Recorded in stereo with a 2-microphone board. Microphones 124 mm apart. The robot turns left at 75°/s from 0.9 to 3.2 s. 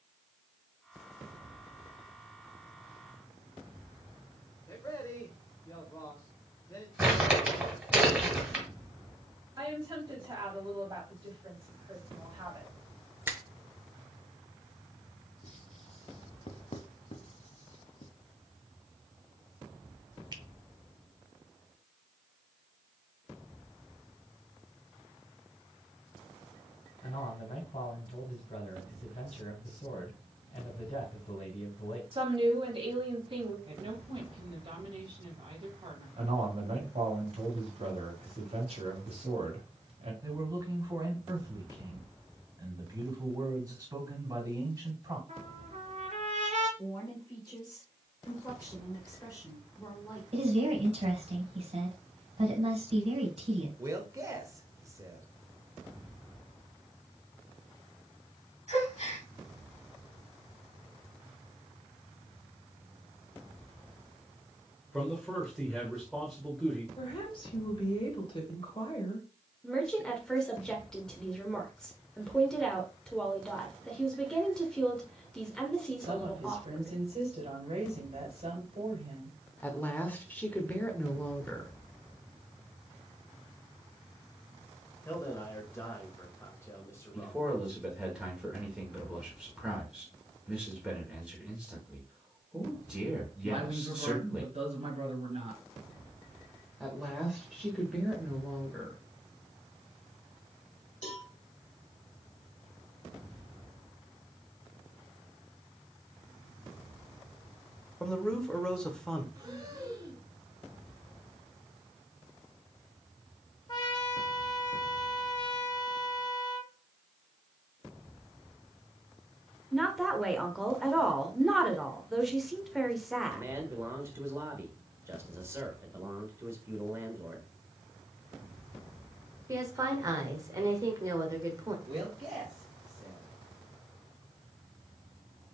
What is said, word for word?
Get ready, yelled Ross. Then I am tempted to add a little about the difference in personal habit. Anon the night following told his brother of his adventure of the sword, and of the death of the Lady of the Lake. Some new and alien thing. At no point can the domination of either partner. Anon the night following told his brother of his adventure of the sword, and they were looking for an earthly king, and the beautiful words spoken by the ancient prophet. Form and features, complexion and expression were alike. It is very interesting, he said, but it must be very tedious. Well, guess, he said. From the first he had responsible duty. Perhaps he will be able to inquire. The merchant at first objected to these remarks, and pointed out to Wali Dad that he was beginning to feel these embassies a little awkward. Some of his friends insisted on raising that sum for him. At last she could bear it no longer. Hilda and I are dying for a cocktail, Mister Ross. Before Elizabeth had time for anything but a blush of surprise, Missus Bennet answered instantly, "Oh dear, yes, certainly." But those of my brother were not. At last she could bear it no longer. From the roof arose a fun. Not that way, Uncle, at all. Not at all, though she seemed very sad. The man belonged to his lobby, just as a serf had belonged to his feudal landlord. He has fine eyes, and I think no other good point. We'll guess.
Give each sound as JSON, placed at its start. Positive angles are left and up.
{"t": 4.7, "sound": "a man speaking", "side_deg": 25, "distance_m": 1.1}
{"t": 7.0, "sound": "crumpling", "side_deg": -15, "distance_m": 1.9}
{"t": 9.6, "sound": "a woman speaking", "side_deg": -30, "distance_m": 2.5}
{"t": 13.3, "sound": "a finger snap", "side_deg": -20, "distance_m": 0.6}
{"t": 15.4, "sound": "writing", "side_deg": 60, "distance_m": 0.5}
{"t": 20.3, "sound": "a finger snap", "side_deg": -35, "distance_m": 0.6}
{"t": 27.0, "sound": "a man speaking", "side_deg": 65, "distance_m": 2.5}
{"t": 32.1, "sound": "a woman speaking", "side_deg": -45, "distance_m": 2.0}
{"t": 33.6, "sound": "a woman speaking", "side_deg": -55, "distance_m": 1.4}
{"t": 36.2, "sound": "a man speaking", "side_deg": -60, "distance_m": 2.0}
{"t": 40.2, "sound": "a man speaking", "side_deg": -30, "distance_m": 3.0}
{"t": 45.3, "sound": "a trumpet", "side_deg": -80, "distance_m": 1.9}
{"t": 46.8, "sound": "a woman speaking", "side_deg": 30, "distance_m": 1.6}
{"t": 50.3, "sound": "a woman speaking", "side_deg": -60, "distance_m": 2.0}
{"t": 53.8, "sound": "a man speaking", "side_deg": -25, "distance_m": 1.0}
{"t": 58.7, "sound": "a gasp", "side_deg": 60, "distance_m": 1.3}
{"t": 64.9, "sound": "a man speaking", "side_deg": 0, "distance_m": 1.2}
{"t": 67.0, "sound": "a woman speaking", "side_deg": 45, "distance_m": 1.8}
{"t": 69.6, "sound": "a woman speaking", "side_deg": 5, "distance_m": 1.0}
{"t": 76.0, "sound": "a woman speaking", "side_deg": -55, "distance_m": 2.5}
{"t": 79.6, "sound": "a woman speaking", "side_deg": 15, "distance_m": 0.8}
{"t": 85.0, "sound": "a man speaking", "side_deg": 20, "distance_m": 1.2}
{"t": 87.1, "sound": "a man speaking", "side_deg": -5, "distance_m": 1.4}
{"t": 93.4, "sound": "a man speaking", "side_deg": -60, "distance_m": 3.0}
{"t": 96.8, "sound": "a woman speaking", "side_deg": -5, "distance_m": 1.2}
{"t": 101.0, "sound": "a cowbell", "side_deg": 60, "distance_m": 1.9}
{"t": 108.0, "sound": "a man speaking", "side_deg": 5, "distance_m": 0.8}
{"t": 109.3, "sound": "breathing", "side_deg": -30, "distance_m": 3.0}
{"t": 113.7, "sound": "a trumpet", "side_deg": 35, "distance_m": 1.0}
{"t": 119.7, "sound": "a woman speaking", "side_deg": 0, "distance_m": 0.9}
{"t": 123.3, "sound": "a man speaking", "side_deg": -20, "distance_m": 1.0}
{"t": 129.5, "sound": "a woman speaking", "side_deg": -25, "distance_m": 1.1}
{"t": 131.9, "sound": "a man speaking", "side_deg": -35, "distance_m": 2.0}